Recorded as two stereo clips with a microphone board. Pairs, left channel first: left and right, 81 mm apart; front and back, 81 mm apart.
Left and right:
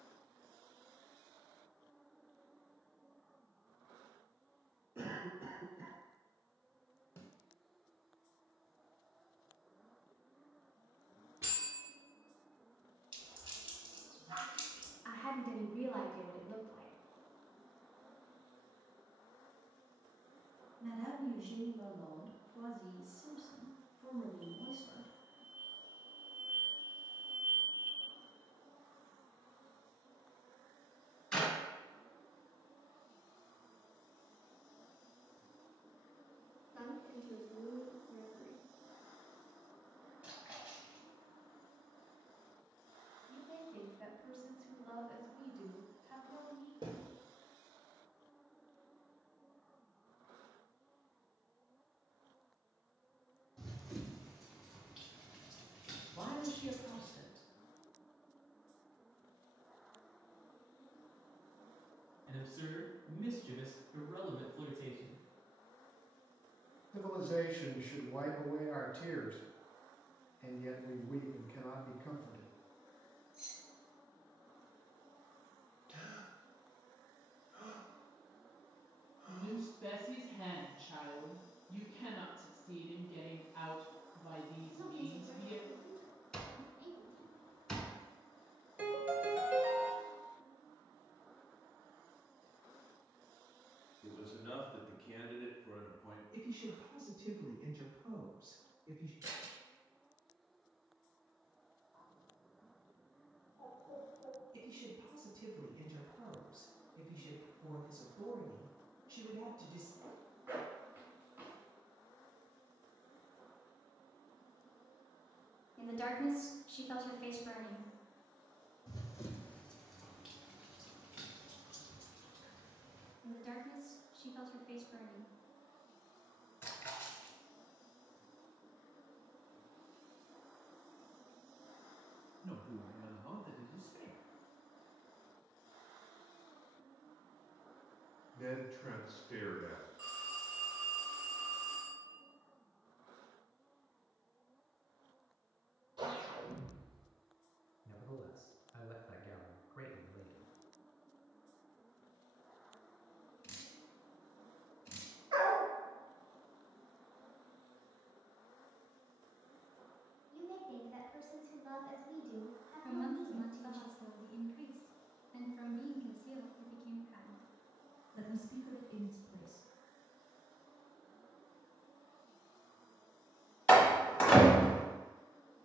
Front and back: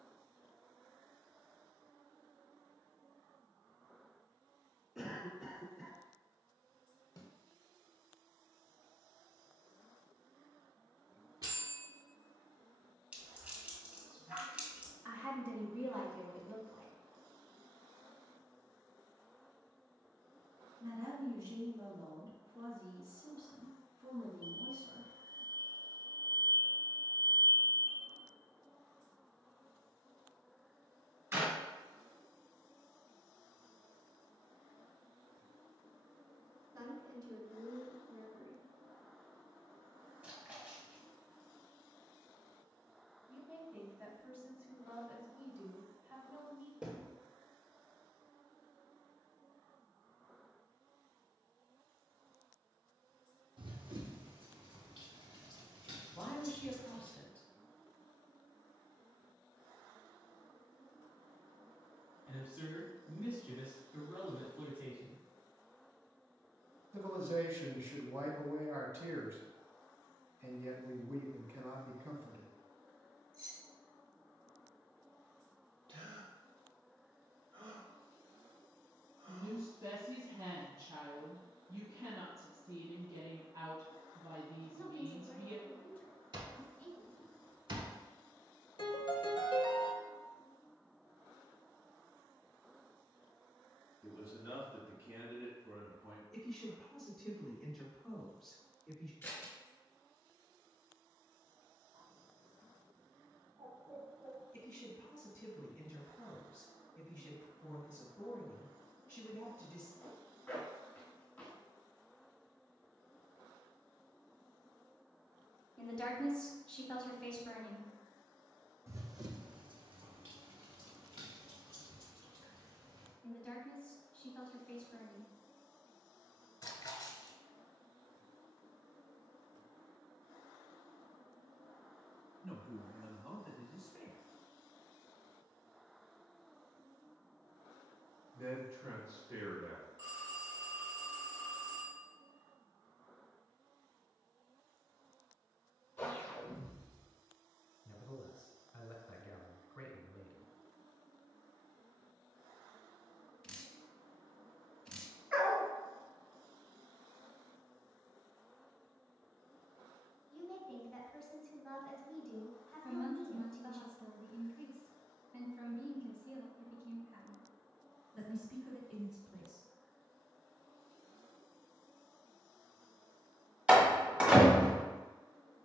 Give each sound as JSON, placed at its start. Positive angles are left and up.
{"t": 5.0, "sound": "a cough", "azimuth_deg": -100, "distance_m": 1.2}
{"t": 7.2, "sound": "a snare drum", "azimuth_deg": 35, "distance_m": 0.7}
{"t": 11.4, "sound": "a bell", "azimuth_deg": -145, "distance_m": 1.6}
{"t": 13.1, "sound": "a rattle", "azimuth_deg": -105, "distance_m": 1.3}
{"t": 15.1, "sound": "a woman speaking", "azimuth_deg": 155, "distance_m": 1.6}
{"t": 20.8, "sound": "a woman speaking", "azimuth_deg": -175, "distance_m": 1.8}
{"t": 24.4, "sound": "an explosion", "azimuth_deg": -15, "distance_m": 0.9}
{"t": 31.3, "sound": "a clap", "azimuth_deg": 165, "distance_m": 1.2}
{"t": 36.7, "sound": "a woman speaking", "azimuth_deg": -160, "distance_m": 1.7}
{"t": 40.2, "sound": "a splash", "azimuth_deg": -135, "distance_m": 1.2}
{"t": 43.3, "sound": "a woman speaking", "azimuth_deg": -150, "distance_m": 1.0}
{"t": 46.8, "sound": "a thud", "azimuth_deg": -100, "distance_m": 1.1}
{"t": 53.6, "sound": "running footsteps", "azimuth_deg": 175, "distance_m": 0.6}
{"t": 56.1, "sound": "a woman speaking", "azimuth_deg": 40, "distance_m": 1.0}
{"t": 62.3, "sound": "a man speaking", "azimuth_deg": -115, "distance_m": 1.9}
{"t": 66.9, "sound": "a man speaking", "azimuth_deg": 160, "distance_m": 1.4}
{"t": 73.3, "sound": "keys jangling", "azimuth_deg": -165, "distance_m": 1.5}
{"t": 75.9, "sound": "a gasp", "azimuth_deg": -165, "distance_m": 1.4}
{"t": 79.3, "sound": "a woman speaking", "azimuth_deg": 175, "distance_m": 1.9}
{"t": 84.6, "sound": "a woman speaking", "azimuth_deg": -50, "distance_m": 1.2}
{"t": 86.3, "sound": "an alarm clock", "azimuth_deg": 170, "distance_m": 0.8}
{"t": 88.8, "sound": "a piano", "azimuth_deg": -20, "distance_m": 0.7}
{"t": 94.0, "sound": "a man speaking", "azimuth_deg": 180, "distance_m": 1.8}
{"t": 96.3, "sound": "a woman speaking", "azimuth_deg": -85, "distance_m": 1.4}
{"t": 99.2, "sound": "scissors", "azimuth_deg": -55, "distance_m": 1.9}
{"t": 101.9, "sound": "a bird", "azimuth_deg": 175, "distance_m": 0.9}
{"t": 104.5, "sound": "a woman speaking", "azimuth_deg": -70, "distance_m": 1.6}
{"t": 110.0, "sound": "a zipper", "azimuth_deg": -55, "distance_m": 1.5}
{"t": 115.8, "sound": "a woman speaking", "azimuth_deg": 60, "distance_m": 1.0}
{"t": 118.9, "sound": "running footsteps", "azimuth_deg": 125, "distance_m": 0.6}
{"t": 123.2, "sound": "a woman speaking", "azimuth_deg": -5, "distance_m": 1.0}
{"t": 126.6, "sound": "a splash", "azimuth_deg": 30, "distance_m": 0.8}
{"t": 132.4, "sound": "a man speaking", "azimuth_deg": -85, "distance_m": 1.6}
{"t": 138.3, "sound": "a man speaking", "azimuth_deg": 180, "distance_m": 1.1}
{"t": 140.0, "sound": "a phone ringing", "azimuth_deg": -165, "distance_m": 1.7}
{"t": 146.0, "sound": "a whoosh", "azimuth_deg": -70, "distance_m": 1.2}
{"t": 147.8, "sound": "a man speaking", "azimuth_deg": 45, "distance_m": 1.1}
{"t": 153.4, "sound": "dripping", "azimuth_deg": 70, "distance_m": 0.7}
{"t": 155.3, "sound": "a dog barking", "azimuth_deg": -110, "distance_m": 0.9}
{"t": 160.3, "sound": "a woman speaking", "azimuth_deg": -70, "distance_m": 1.5}
{"t": 162.8, "sound": "a woman speaking", "azimuth_deg": 160, "distance_m": 1.2}
{"t": 168.1, "sound": "a woman speaking", "azimuth_deg": -105, "distance_m": 1.5}
{"t": 173.7, "sound": "a door slam", "azimuth_deg": 135, "distance_m": 1.1}